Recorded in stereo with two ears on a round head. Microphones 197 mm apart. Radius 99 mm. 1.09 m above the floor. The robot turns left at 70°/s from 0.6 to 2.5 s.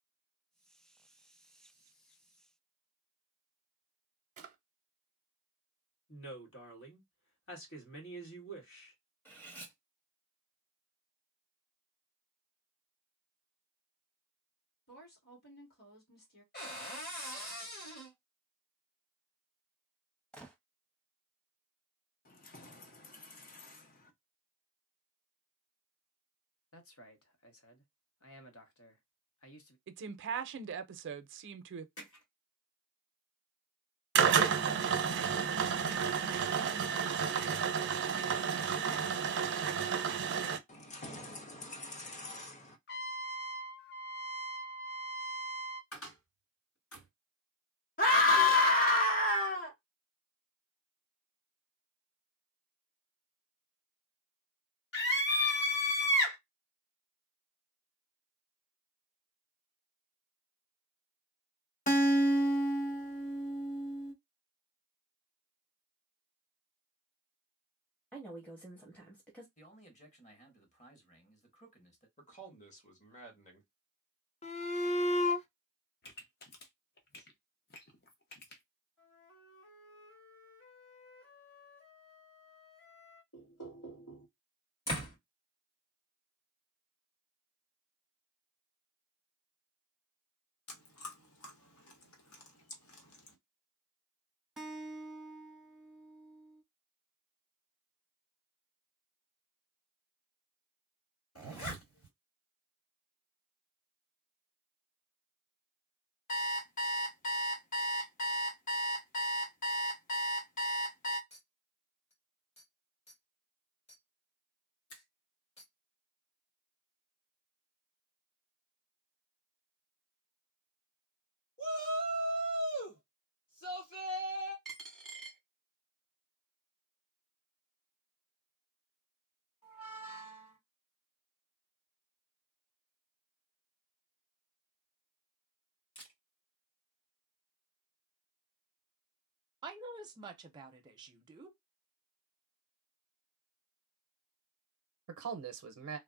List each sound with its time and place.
4.4 s a drawer: 35° right (ahead or behind), 0.7 m
6.1 s a woman speaking: 60° left (ahead or behind), 1.6 m
9.2 s cutlery clinking: 10° left (ahead or behind), 0.8 m
14.9 s a woman speaking: 45° left (ahead or behind), 2.0 m
16.5 s a cupboard door: 45° left (ahead or behind), 1.9 m
20.3 s a gunshot: 5° left (ahead or behind), 0.7 m
22.2 s keys jangling: 40° left (ahead or behind), 0.6 m
26.7 s a man speaking: 70° left (ahead or behind), 0.9 m
29.9 s a woman speaking: 55° right (ahead or behind), 0.5 m
32.0 s hammering: 60° left (ahead or behind), 1.7 m
34.1 s a drill: 55° right (ahead or behind), 0.7 m
40.7 s keys jangling: 35° left (ahead or behind), 0.6 m
42.9 s a trumpet: 50° left (ahead or behind), 0.6 m
45.9 s a cupboard door: 65° left (ahead or behind), 2.5 m
48.0 s a scream: 40° left (ahead or behind), 1.0 m
54.9 s a scream: 50° left (ahead or behind), 1.3 m
61.9 s a guitar: 35° left (ahead or behind), 0.9 m
68.1 s a woman speaking: 5° left (ahead or behind), 1.0 m
69.6 s a man speaking: 35° left (ahead or behind), 1.3 m
72.2 s a man speaking: 35° left (ahead or behind), 1.5 m
74.4 s a shout: 30° left (ahead or behind), 0.5 m
76.0 s a pop: 45° left (ahead or behind), 0.7 m
79.0 s a flute: 65° left (ahead or behind), 2.5 m
83.3 s knocking: 75° left (ahead or behind), 1.0 m
84.9 s a door slam: 25° left (ahead or behind), 2 m
90.7 s chewing: 75° left (ahead or behind), 1.0 m
94.6 s a guitar: centre (ahead or behind), 0.8 m
101.3 s a zipper: 65° left (ahead or behind), 2.5 m
106.3 s an alarm clock: 35° left (ahead or behind), 0.7 m
111.3 s a clink: 30° left (ahead or behind), 2.5 m
114.9 s a finger snap: 70° left (ahead or behind), 1.0 m
121.6 s a shout: 50° left (ahead or behind), 1.8 m
124.7 s a dropped coin: centre (ahead or behind), 0.9 m
129.6 s a squeak: 70° left (ahead or behind), 1.1 m
135.9 s a camera shutter: 25° left (ahead or behind), 1.7 m
139.6 s a woman speaking: 20° right (ahead or behind), 0.6 m
145.1 s a man speaking: 80° right, 0.6 m